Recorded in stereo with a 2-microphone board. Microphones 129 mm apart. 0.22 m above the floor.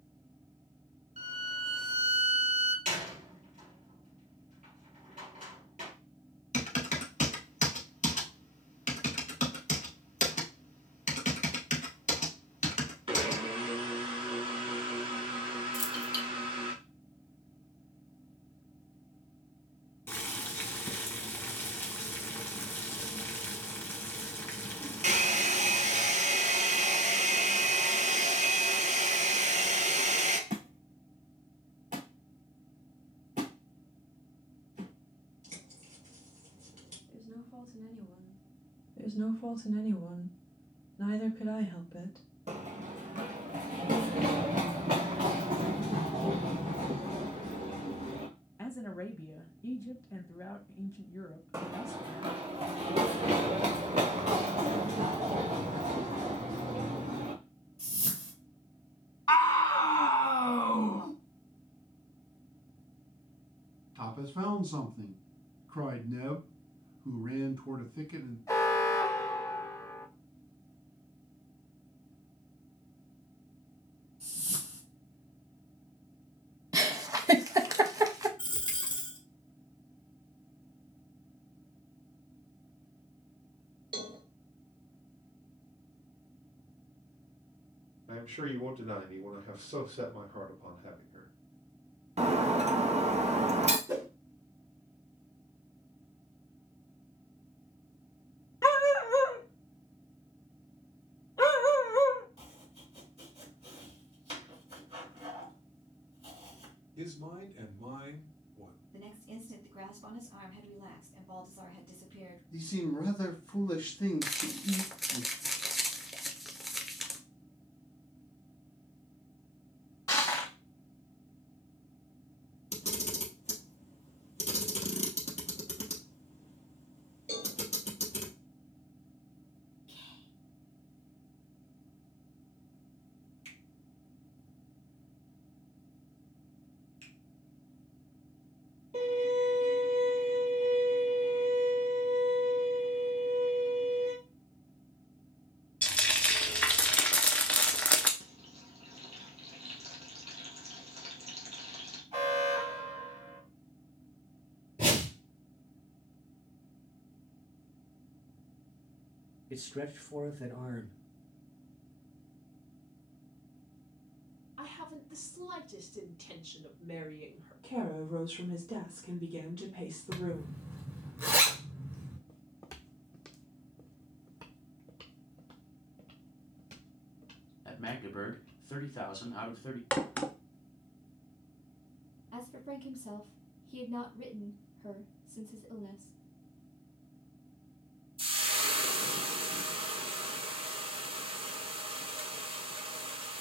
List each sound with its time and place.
1.2 s a violin: 55° right (ahead or behind), 1.1 m
2.9 s a door slam: 80° right, 3 m
6.5 s typing on a keyboard: 70° left (ahead or behind), 0.9 m
13.1 s a blender: 40° right (ahead or behind), 1.0 m
15.7 s keys jangling: 30° left (ahead or behind), 1.1 m
20.1 s boiling: 15° left (ahead or behind), 1.1 m
25.0 s a hair dryer: 65° right (ahead or behind), 0.6 m
30.5 s a thud: 85° right, 3 m
35.4 s a bird: 70° right (ahead or behind), 2.5 m
37.1 s a woman speaking: 20° right (ahead or behind), 1.4 m
39.0 s a woman speaking: 30° left (ahead or behind), 1.4 m
42.5 s running footsteps: 60° right (ahead or behind), 0.7 m; by 48.3 s 90° right, 4 m
48.6 s a woman speaking: 20° left (ahead or behind), 1.0 m
51.5 s running footsteps: 20° right (ahead or behind), 0.7 m; by 57.3 s 75° right (ahead or behind), 3.5 m
57.8 s a whoosh: 55° right (ahead or behind), 3 m
59.3 s a scream: 40° left (ahead or behind), 2 m
64.0 s a man speaking: 35° right (ahead or behind), 2 m
68.5 s an alarm: 25° left (ahead or behind), 0.8 m
74.2 s a whoosh: 55° right (ahead or behind), 2.5 m
76.7 s a giggle: 25° right (ahead or behind), 0.6 m
78.4 s a dropped coin: 35° left (ahead or behind), 1.1 m
83.9 s a cowbell: 35° right (ahead or behind), 0.6 m
88.1 s a man speaking: 70° right (ahead or behind), 3.5 m
92.2 s breaking glass: 60° right (ahead or behind), 0.7 m
93.9 s a whoosh: 35° right (ahead or behind), 1.8 m
98.6 s a dog barking: 25° left (ahead or behind), 0.6 m
102.4 s chopping: 55° right (ahead or behind), 2.5 m
107.0 s a man speaking: 60° right (ahead or behind), 2.5 m
108.9 s a woman speaking: 50° right (ahead or behind), 2.5 m
112.5 s a man speaking: 30° left (ahead or behind), 1.3 m
114.2 s crumpling: centre (ahead or behind), 0.8 m
120.1 s crushing: 25° left (ahead or behind), 1.3 m
122.7 s a camera shutter: 60° left (ahead or behind), 1.0 m
127.3 s a cowbell: 70° right (ahead or behind), 3 m
129.9 s whispering: 75° right (ahead or behind), 3.5 m
133.4 s a finger snap: 60° right (ahead or behind), 2.5 m
137.0 s a finger snap: 60° right (ahead or behind), 2 m
138.9 s a violin: 75° right (ahead or behind), 3.5 m
145.8 s frying: 10° left (ahead or behind), 0.7 m
148.2 s frying: 55° right (ahead or behind), 2.0 m
152.1 s an alarm: 55° right (ahead or behind), 1.8 m
154.8 s a whoosh: 75° right (ahead or behind), 3 m
159.5 s a man speaking: 20° right (ahead or behind), 1.2 m
164.6 s a woman speaking: 60° right (ahead or behind), 2.5 m
167.6 s a woman speaking: 55° right (ahead or behind), 2.0 m
170.1 s a zipper: 20° right (ahead or behind), 1.1 m
172.3 s footsteps: 40° left (ahead or behind), 1.1 m; by 178.6 s 70° right (ahead or behind), 3 m
177.7 s a man speaking: 35° left (ahead or behind), 1.3 m
179.9 s a crack: 10° left (ahead or behind), 0.5 m
182.3 s a woman speaking: 60° right (ahead or behind), 2 m
188.2 s frying: 45° right (ahead or behind), 0.6 m